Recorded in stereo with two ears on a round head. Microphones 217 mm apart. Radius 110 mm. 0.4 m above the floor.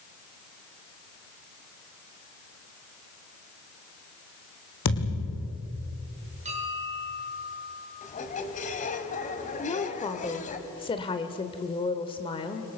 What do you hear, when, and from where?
4.8 s a thud: 75° left (ahead or behind), 4 m
6.5 s a bell: 30° right (ahead or behind), 5 m
8.0 s a squeak: 35° left (ahead or behind), 2 m
9.6 s a woman speaking: 25° left (ahead or behind), 1.5 m